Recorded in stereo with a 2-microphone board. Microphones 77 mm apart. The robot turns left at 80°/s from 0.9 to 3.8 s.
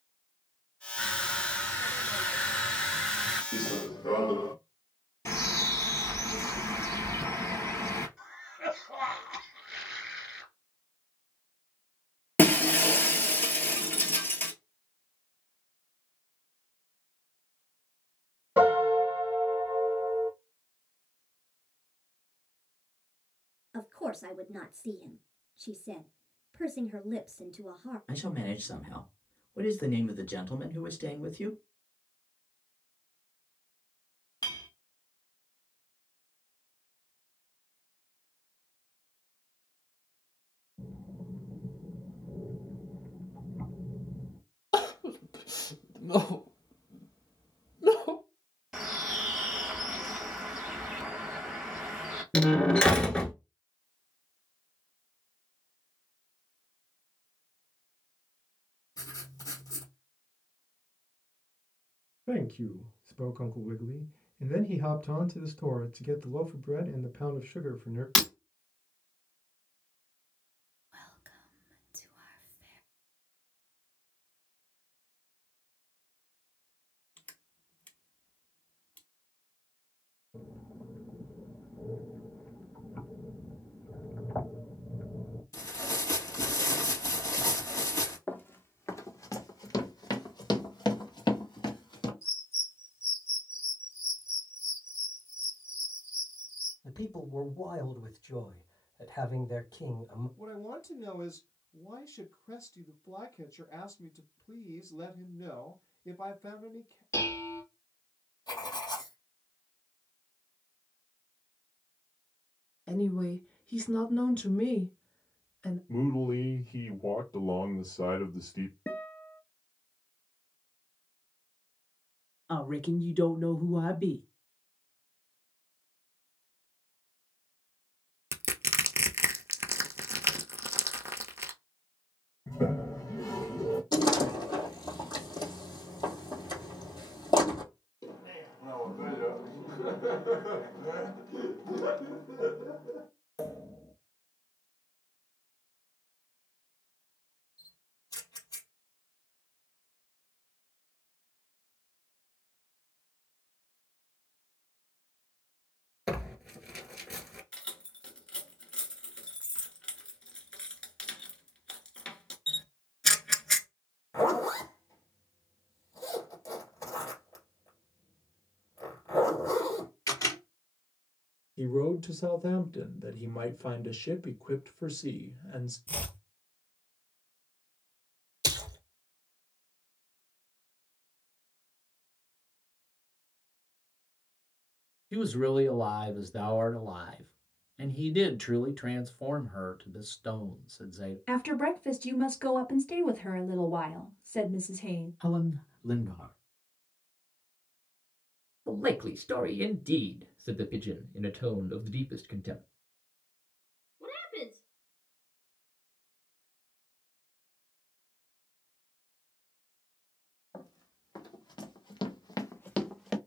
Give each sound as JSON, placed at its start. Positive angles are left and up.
{"t": 1.0, "sound": "crushing", "side_deg": 0, "distance_m": 1.3}
{"t": 3.5, "sound": "running footsteps", "side_deg": 70, "distance_m": 1.3}
{"t": 5.2, "sound": "a bird", "side_deg": 40, "distance_m": 3.0}
{"t": 8.2, "sound": "a cough", "side_deg": 0, "distance_m": 2.0}
{"t": 12.4, "sound": "breaking glass", "side_deg": 25, "distance_m": 1.1}
{"t": 18.6, "sound": "a piano", "side_deg": -20, "distance_m": 0.8}
{"t": 23.7, "sound": "a woman speaking", "side_deg": -5, "distance_m": 1.7}
{"t": 28.1, "sound": "a man speaking", "side_deg": 25, "distance_m": 2.0}
{"t": 34.4, "sound": "a clink", "side_deg": 65, "distance_m": 1.9}
{"t": 40.8, "sound": "breathing", "side_deg": 0, "distance_m": 2.0}
{"t": 44.7, "sound": "crying", "side_deg": 60, "distance_m": 0.7}
{"t": 48.7, "sound": "a bird", "side_deg": -5, "distance_m": 1.1}
{"t": 52.3, "sound": "a door slam", "side_deg": 15, "distance_m": 1.0}
{"t": 59.0, "sound": "writing", "side_deg": 55, "distance_m": 2.0}
{"t": 62.3, "sound": "a man speaking", "side_deg": 15, "distance_m": 2.0}
{"t": 68.2, "sound": "breaking glass", "side_deg": 0, "distance_m": 1.4}
{"t": 70.9, "sound": "whispering", "side_deg": -20, "distance_m": 1.2}
{"t": 77.2, "sound": "crushing", "side_deg": 20, "distance_m": 1.0}
{"t": 80.3, "sound": "breathing", "side_deg": 25, "distance_m": 1.4}
{"t": 85.5, "sound": "tearing paper", "side_deg": 45, "distance_m": 2.5}
{"t": 88.3, "sound": "running footsteps", "side_deg": 25, "distance_m": 1.1}
{"t": 92.2, "sound": "a bird", "side_deg": 35, "distance_m": 2.0}
{"t": 96.8, "sound": "a man speaking", "side_deg": 60, "distance_m": 3.0}
{"t": 100.4, "sound": "a man speaking", "side_deg": 45, "distance_m": 2.5}
{"t": 107.1, "sound": "dishes clattering", "side_deg": 40, "distance_m": 1.3}
{"t": 108.5, "sound": "writing", "side_deg": 65, "distance_m": 2.5}
{"t": 112.9, "sound": "a woman speaking", "side_deg": 15, "distance_m": 1.2}
{"t": 115.9, "sound": "a man speaking", "side_deg": 50, "distance_m": 1.9}
{"t": 118.9, "sound": "a guitar", "side_deg": 20, "distance_m": 0.5}
{"t": 122.5, "sound": "a woman speaking", "side_deg": 15, "distance_m": 1.1}
{"t": 128.3, "sound": "crushing", "side_deg": -35, "distance_m": 0.6}
{"t": 132.5, "sound": "a toilet flushing", "side_deg": 50, "distance_m": 1.9}
{"t": 133.9, "sound": "a door slam", "side_deg": 70, "distance_m": 2.0}
{"t": 138.0, "sound": "laughter", "side_deg": 55, "distance_m": 2.0}
{"t": 143.4, "sound": "a pop", "side_deg": 55, "distance_m": 1.2}
{"t": 147.6, "sound": "a camera shutter", "side_deg": 55, "distance_m": 2.5}
{"t": 156.1, "sound": "tearing paper", "side_deg": -5, "distance_m": 1.2}
{"t": 157.5, "sound": "keys jangling", "side_deg": 15, "distance_m": 0.8}
{"t": 162.5, "sound": "a camera shutter", "side_deg": 5, "distance_m": 0.7}
{"t": 164.1, "sound": "a zipper", "side_deg": 45, "distance_m": 2.5}
{"t": 170.1, "sound": "a camera shutter", "side_deg": 45, "distance_m": 2.5}
{"t": 171.6, "sound": "a man speaking", "side_deg": 45, "distance_m": 1.9}
{"t": 175.9, "sound": "chopping", "side_deg": 20, "distance_m": 0.6}
{"t": 178.4, "sound": "a splash", "side_deg": -65, "distance_m": 0.7}
{"t": 185.1, "sound": "a man speaking", "side_deg": 5, "distance_m": 1.2}
{"t": 191.3, "sound": "a woman speaking", "side_deg": 15, "distance_m": 1.4}
{"t": 195.2, "sound": "a man speaking", "side_deg": 5, "distance_m": 1.2}
{"t": 198.7, "sound": "a man speaking", "side_deg": -25, "distance_m": 1.4}
{"t": 204.0, "sound": "a woman speaking", "side_deg": 25, "distance_m": 2.0}
{"t": 210.5, "sound": "running footsteps", "side_deg": 55, "distance_m": 2.0}